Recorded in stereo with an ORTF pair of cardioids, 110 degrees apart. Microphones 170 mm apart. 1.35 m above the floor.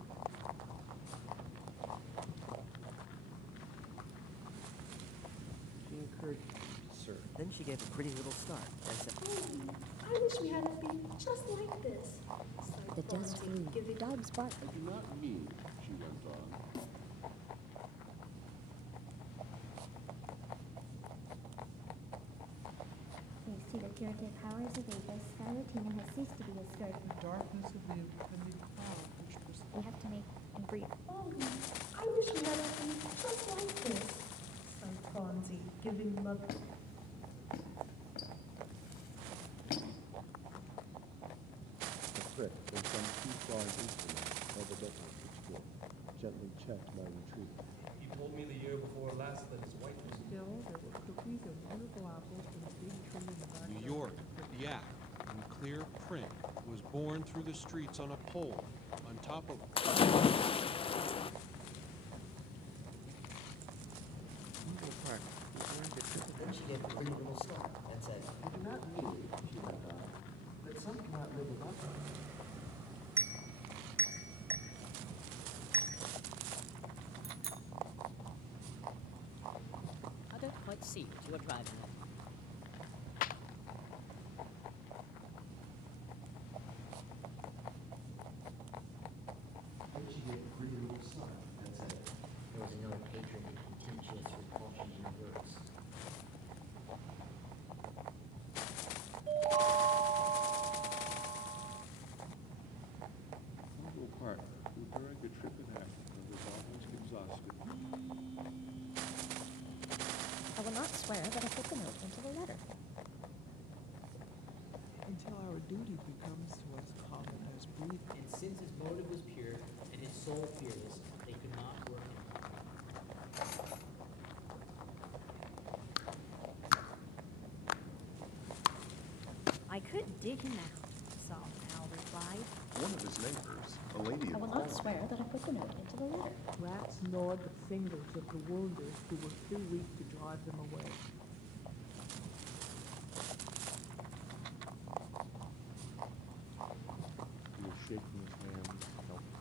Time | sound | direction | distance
5.8 | a man speaking | straight ahead | 1.9 m
7.4 | a man speaking | 10° left | 0.5 m
9.2 | a woman speaking | 55° left | 5 m
13.0 | a woman speaking | 25° right | 0.5 m
14.6 | a man speaking | 50° right | 3 m
16.8 | a snare drum | 25° left | 2 m
23.5 | a woman speaking | 15° right | 1.9 m
27.0 | a woman speaking | 70° right | 2.5 m
29.7 | a woman speaking | 5° right | 1.5 m
31.1 | a woman speaking | 10° left | 7.5 m
36.5 | a squeak | 65° left | 3.5 m
42.2 | a man speaking | 40° right | 1.0 m
48.0 | a man speaking | 55° right | 7 m
50.3 | a woman speaking | 10° left | 1.9 m
53.5 | a man speaking | straight ahead | 1.2 m
59.8 | a splash | 30° left | 0.8 m
64.7 | a man speaking | 65° right | 1.2 m
66.4 | a man speaking | 35° left | 6.5 m
68.4 | a man speaking | 10° left | 9.5 m
71.8 | a bicycle bell | 15° right | 4.5 m
77.2 | a bicycle bell | 40° right | 2.5 m
80.3 | a man speaking | 55° left | 0.6 m
83.2 | a clap | 55° left | 0.6 m
89.9 | a man speaking | 35° right | 9 m
92.5 | a man speaking | 10° right | 6 m
99.3 | a chime | 45° right | 1.0 m
103.8 | a man speaking | 45° left | 2.5 m
107.6 | a phone buzzing | 40° right | 9 m
110.6 | a woman speaking | 20° left | 1.3 m
115.1 | a woman speaking | 35° left | 1.2 m
118.1 | a man speaking | 50° left | 4 m
123.3 | a drawer | 70° left | 1.8 m
126.0 | a clap | 65° left | 0.5 m
129.7 | a woman speaking | 10° left | 1.6 m
132.8 | a man speaking | 20° left | 2.5 m
134.3 | a woman speaking | 35° left | 3 m
136.6 | a woman speaking | 15° left | 1.3 m
147.6 | a man speaking | 20° left | 0.6 m